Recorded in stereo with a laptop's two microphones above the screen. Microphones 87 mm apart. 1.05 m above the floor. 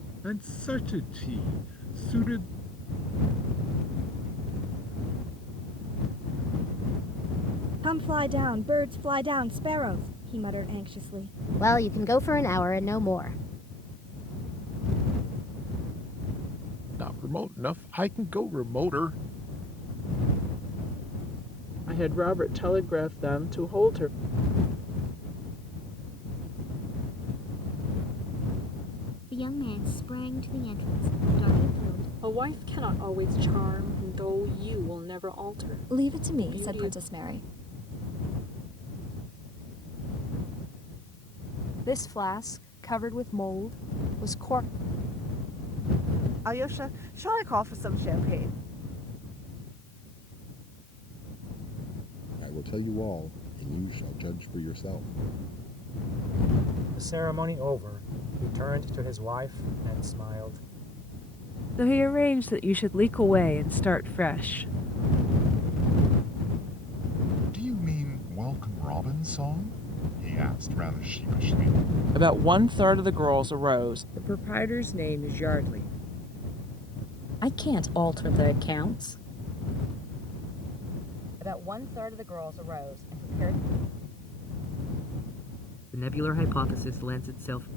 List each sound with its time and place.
0.2 s a man speaking: 10° left (ahead or behind)
7.8 s a woman speaking: 70° right (ahead or behind)
11.6 s a woman speaking: 30° left (ahead or behind)
17.0 s a man speaking: 20° right (ahead or behind)
21.9 s a woman speaking: centre (ahead or behind)
29.3 s a woman speaking: 70° left (ahead or behind)
32.2 s a woman speaking: 60° right (ahead or behind)
35.9 s a woman speaking: 60° right (ahead or behind)
41.9 s a woman speaking: 40° left (ahead or behind)
46.5 s a woman speaking: 30° right (ahead or behind)
52.4 s a man speaking: 70° left (ahead or behind)
57.0 s a man speaking: 45° right (ahead or behind)
61.8 s a woman speaking: 15° left (ahead or behind)
67.5 s a man speaking: 15° right (ahead or behind)
72.2 s a woman speaking: 60° right (ahead or behind)
74.2 s a woman speaking: 25° left (ahead or behind)
77.4 s a woman speaking: 50° left (ahead or behind)
81.4 s a woman speaking: 40° right (ahead or behind)
85.9 s a man speaking: 25° left (ahead or behind)